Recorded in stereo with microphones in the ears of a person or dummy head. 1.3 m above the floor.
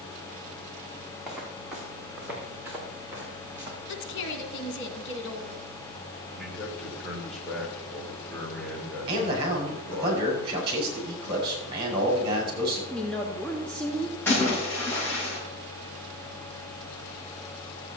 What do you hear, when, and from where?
1.3 s footsteps: 10° right (ahead or behind), 4 m; by 3.8 s 20° right (ahead or behind), 5 m
3.9 s a woman speaking: 70° left (ahead or behind), 3 m
6.3 s a man speaking: centre (ahead or behind), 3.5 m
9.1 s a man speaking: 35° right (ahead or behind), 5.5 m
12.9 s a woman speaking: centre (ahead or behind), 2 m
14.2 s a splash: 10° left (ahead or behind), 7 m